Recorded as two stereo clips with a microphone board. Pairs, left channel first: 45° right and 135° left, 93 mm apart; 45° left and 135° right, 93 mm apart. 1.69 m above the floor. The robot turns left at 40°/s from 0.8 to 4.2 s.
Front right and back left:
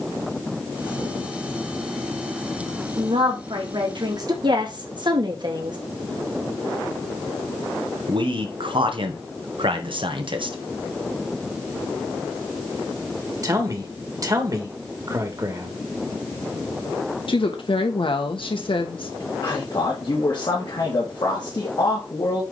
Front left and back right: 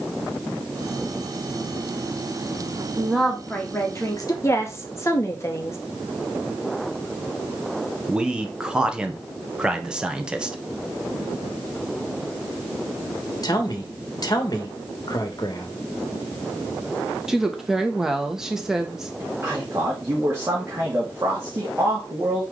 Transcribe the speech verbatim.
Love bright red drinks. Yes, some new things. We caught him, cried the scientist. Tell me, tell me, cried Graham. She looked very well. She said, I thought you were some kind of frosty off-world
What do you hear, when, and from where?
3.0 s a woman speaking: 145° left, 1.7 m; by 4.3 s 95° left, 1.7 m
4.4 s a woman speaking: 105° left, 1.6 m
8.1 s a man speaking: 145° left, 1.1 m
13.4 s a man speaking: 90° left, 1.9 m
17.3 s a woman speaking: 50° right, 1.4 m
19.2 s a man speaking: 75° right, 2.5 m